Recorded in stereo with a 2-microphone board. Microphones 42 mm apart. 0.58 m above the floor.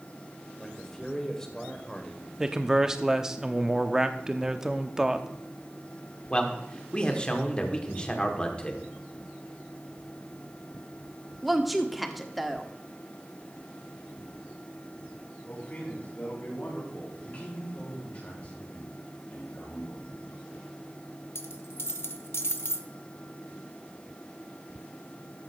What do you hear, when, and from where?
0.6 s a man speaking: 15° left (ahead or behind), 1.8 m
2.4 s a man speaking: 15° right (ahead or behind), 0.7 m
6.3 s a man speaking: 25° left (ahead or behind), 1.6 m
11.4 s a woman speaking: centre (ahead or behind), 1.1 m
15.5 s a man speaking: 40° left (ahead or behind), 5 m
17.2 s a man speaking: 45° left (ahead or behind), 6 m
21.4 s a dropped coin: 75° left (ahead or behind), 0.8 m